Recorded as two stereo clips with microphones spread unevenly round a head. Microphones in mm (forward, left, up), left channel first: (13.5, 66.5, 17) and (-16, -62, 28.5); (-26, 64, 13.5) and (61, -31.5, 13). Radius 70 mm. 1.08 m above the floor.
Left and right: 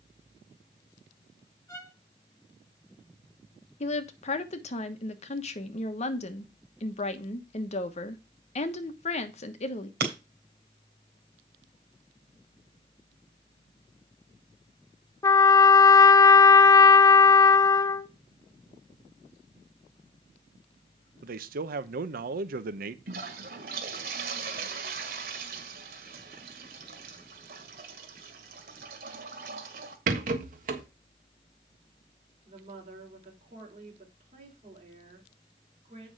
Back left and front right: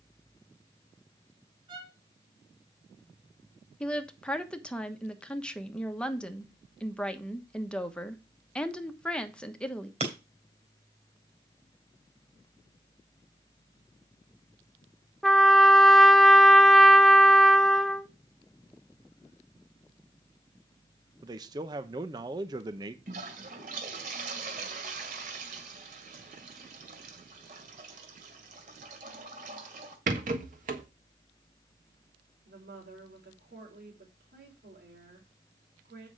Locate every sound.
1.7 s a violin: 5° left, 5.5 m
3.8 s a woman speaking: 50° left, 1.2 m
10.0 s breaking glass: 95° right, 3.5 m
15.2 s a trumpet: 45° left, 0.7 m
21.2 s a man speaking: 110° right, 0.8 m
23.1 s a toilet flushing: 85° right, 1.8 m
30.1 s a rattle: 80° right, 1.5 m
32.5 s a woman speaking: 55° right, 4.5 m